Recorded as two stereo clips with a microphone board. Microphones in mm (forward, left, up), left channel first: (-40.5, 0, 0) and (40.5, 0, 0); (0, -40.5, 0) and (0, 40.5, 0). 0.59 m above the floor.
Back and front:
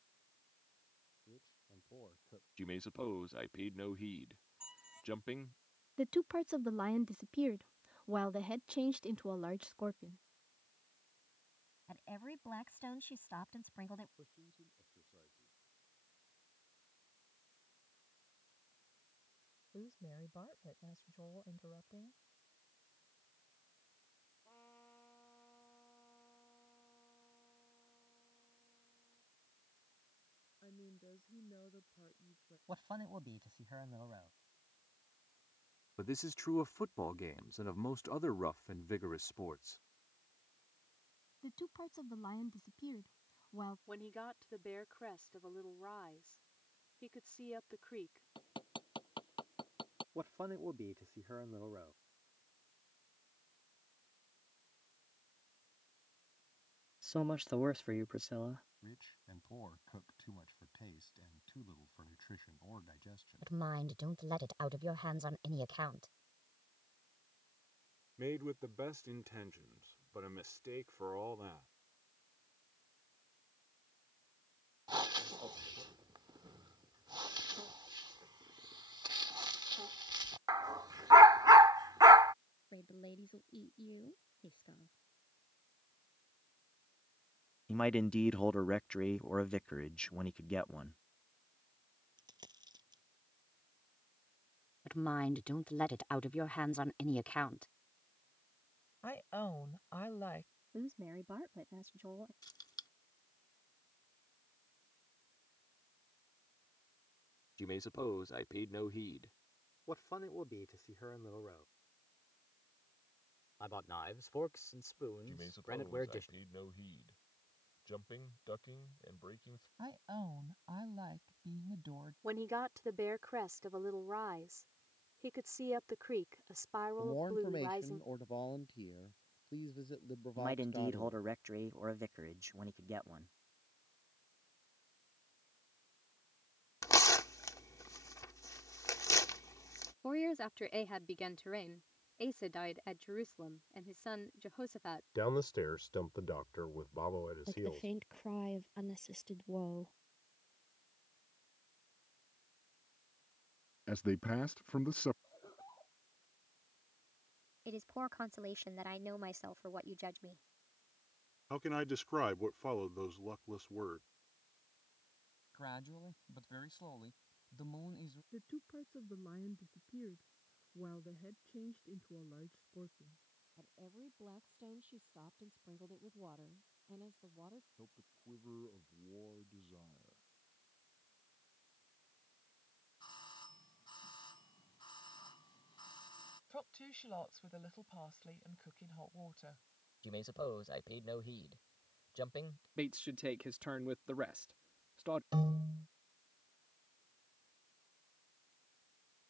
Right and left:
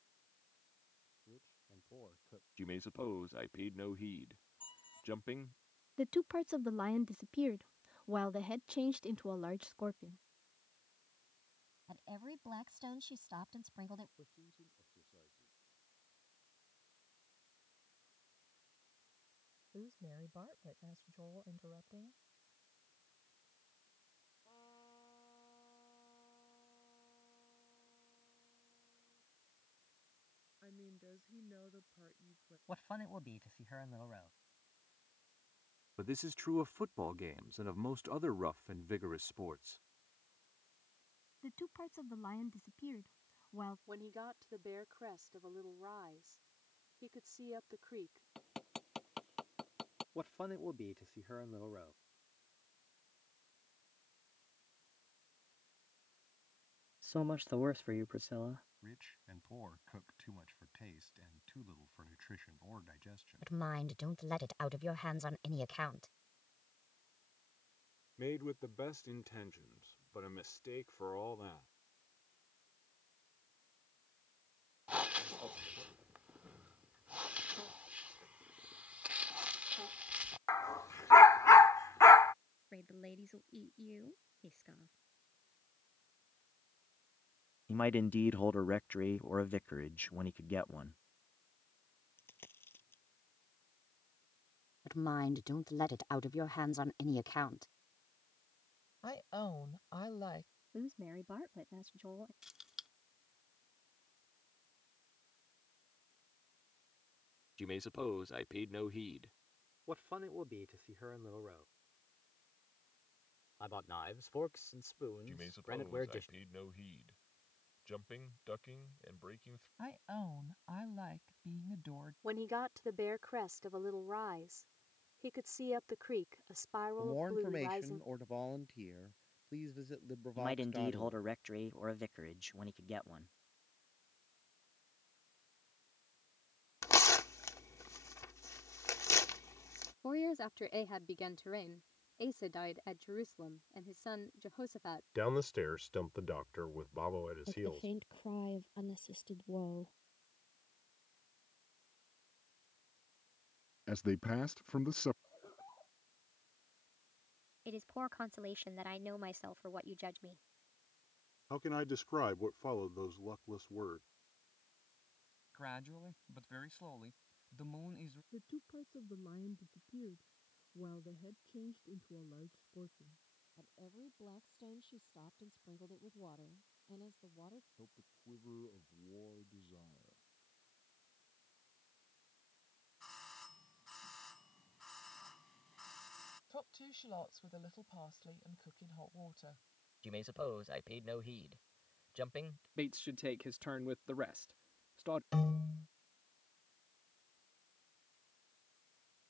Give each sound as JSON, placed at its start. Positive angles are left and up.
{"t": 1.3, "sound": "a man speaking", "azimuth_deg": -145}
{"t": 2.6, "sound": "a man speaking", "azimuth_deg": -110}
{"t": 4.6, "sound": "a squeak", "azimuth_deg": -80}
{"t": 6.0, "sound": "a woman speaking", "azimuth_deg": 45}
{"t": 11.9, "sound": "a woman speaking", "azimuth_deg": 115}
{"t": 14.2, "sound": "a man speaking", "azimuth_deg": -75}
{"t": 19.7, "sound": "a woman speaking", "azimuth_deg": 140}
{"t": 24.4, "sound": "a trumpet", "azimuth_deg": -115}
{"t": 30.6, "sound": "a woman speaking", "azimuth_deg": 175}
{"t": 32.7, "sound": "a man speaking", "azimuth_deg": -15}
{"t": 36.0, "sound": "a man speaking", "azimuth_deg": 145}
{"t": 41.4, "sound": "a woman speaking", "azimuth_deg": -150}
{"t": 43.9, "sound": "a woman speaking", "azimuth_deg": 110}
{"t": 48.4, "sound": "hammering", "azimuth_deg": -175}
{"t": 50.1, "sound": "a man speaking", "azimuth_deg": 5}
{"t": 57.0, "sound": "a man speaking", "azimuth_deg": 70}
{"t": 58.8, "sound": "a man speaking", "azimuth_deg": 170}
{"t": 63.4, "sound": "a woman speaking", "azimuth_deg": -5}
{"t": 68.2, "sound": "a man speaking", "azimuth_deg": -45}
{"t": 74.9, "sound": "breathing", "azimuth_deg": 20}
{"t": 80.5, "sound": "a dog barking", "azimuth_deg": -35}
{"t": 82.7, "sound": "a woman speaking", "azimuth_deg": -175}
{"t": 87.7, "sound": "a man speaking", "azimuth_deg": -120}
{"t": 92.2, "sound": "a dropped coin", "azimuth_deg": -25}
{"t": 94.8, "sound": "a woman speaking", "azimuth_deg": -110}
{"t": 99.0, "sound": "a woman speaking", "azimuth_deg": -120}
{"t": 100.7, "sound": "a woman speaking", "azimuth_deg": 35}
{"t": 102.4, "sound": "keys jangling", "azimuth_deg": 175}
{"t": 107.6, "sound": "a man speaking", "azimuth_deg": 180}
{"t": 109.9, "sound": "a man speaking", "azimuth_deg": 155}
{"t": 113.6, "sound": "a man speaking", "azimuth_deg": -140}
{"t": 115.3, "sound": "a man speaking", "azimuth_deg": -175}
{"t": 119.8, "sound": "a woman speaking", "azimuth_deg": 15}
{"t": 122.2, "sound": "a woman speaking", "azimuth_deg": 45}
{"t": 127.0, "sound": "a man speaking", "azimuth_deg": 180}
{"t": 130.4, "sound": "a man speaking", "azimuth_deg": 0}
{"t": 136.8, "sound": "tearing paper", "azimuth_deg": -140}
{"t": 140.0, "sound": "a woman speaking", "azimuth_deg": -105}
{"t": 145.2, "sound": "a man speaking", "azimuth_deg": 180}
{"t": 147.5, "sound": "a woman speaking", "azimuth_deg": -95}
{"t": 153.9, "sound": "a man speaking", "azimuth_deg": -145}
{"t": 155.2, "sound": "laughter", "azimuth_deg": -140}
{"t": 157.7, "sound": "a woman speaking", "azimuth_deg": 35}
{"t": 161.5, "sound": "a man speaking", "azimuth_deg": -90}
{"t": 165.5, "sound": "a man speaking", "azimuth_deg": -165}
{"t": 168.3, "sound": "a woman speaking", "azimuth_deg": -105}
{"t": 173.6, "sound": "a woman speaking", "azimuth_deg": -70}
{"t": 177.8, "sound": "a man speaking", "azimuth_deg": -85}
{"t": 183.0, "sound": "a doorbell", "azimuth_deg": -175}
{"t": 186.5, "sound": "a woman speaking", "azimuth_deg": -105}
{"t": 190.0, "sound": "a man speaking", "azimuth_deg": 165}
{"t": 192.8, "sound": "a man speaking", "azimuth_deg": 45}
{"t": 195.3, "sound": "a piano", "azimuth_deg": -5}